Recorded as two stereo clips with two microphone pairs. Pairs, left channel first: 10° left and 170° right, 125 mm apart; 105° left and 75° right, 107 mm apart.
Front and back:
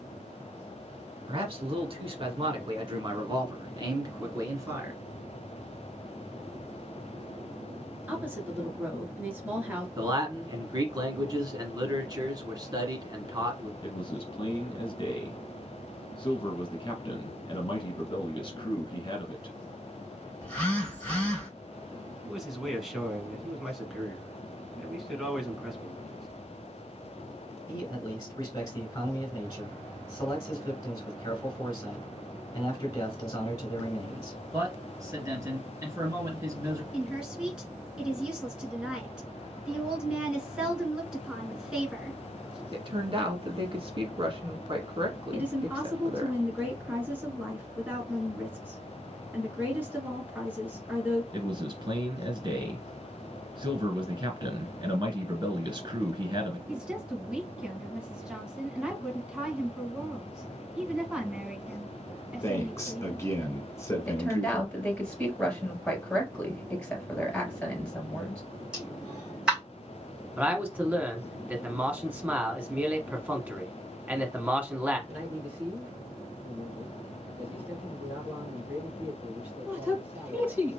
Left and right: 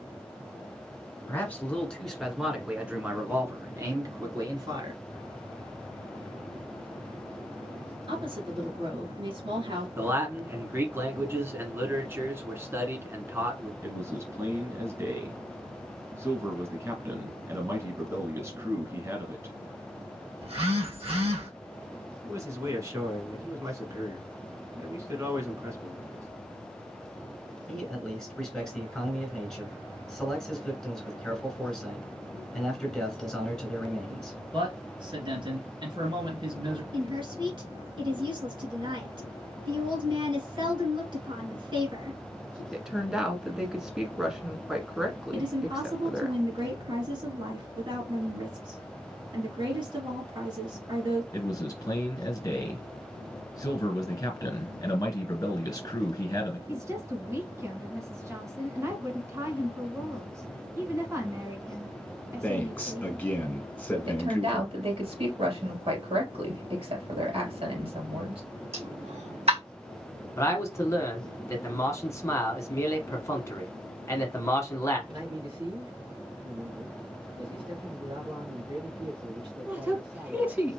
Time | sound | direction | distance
1.3 | a man speaking | 170° left | 1.7 m
8.1 | a woman speaking | 100° right | 2.5 m
10.0 | a man speaking | 130° right | 1.6 m
13.8 | a man speaking | 20° right | 1.6 m
20.4 | a phone buzzing | 70° right | 2.5 m
22.2 | a man speaking | 85° right | 1.6 m
27.7 | a man speaking | 30° left | 1.9 m
34.5 | a man speaking | 110° right | 3.5 m
36.9 | a woman speaking | 90° right | 2 m
42.7 | a woman speaking | 160° right | 1.4 m
45.3 | a woman speaking | 100° right | 2.5 m
51.3 | a man speaking | 150° left | 2 m
56.7 | a woman speaking | 100° right | 1.6 m
62.4 | a man speaking | 45° left | 1.7 m
64.1 | a woman speaking | 75° right | 3.5 m
68.7 | a pop | 90° right | 3 m
70.4 | a man speaking | 125° left | 1.1 m
75.1 | a man speaking | 100° right | 2.5 m
79.7 | a woman speaking | 125° right | 1.7 m